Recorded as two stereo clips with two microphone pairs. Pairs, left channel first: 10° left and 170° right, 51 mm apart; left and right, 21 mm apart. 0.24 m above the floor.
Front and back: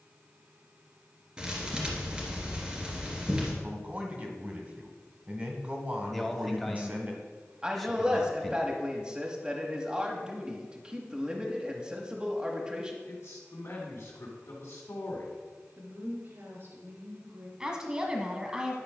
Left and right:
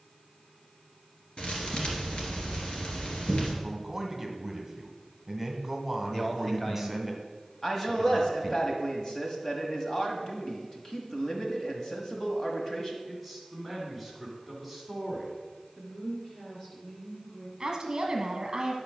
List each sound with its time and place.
1.4 s a thud: 115° left, 2 m
3.6 s a man speaking: 145° right, 1.5 m
6.1 s a man speaking: 85° left, 1.0 m
7.6 s a man speaking: 130° left, 1.1 m
13.1 s a man speaking: 10° left, 1.7 m
15.8 s a woman speaking: 145° left, 3 m
17.6 s a woman speaking: 110° right, 1.1 m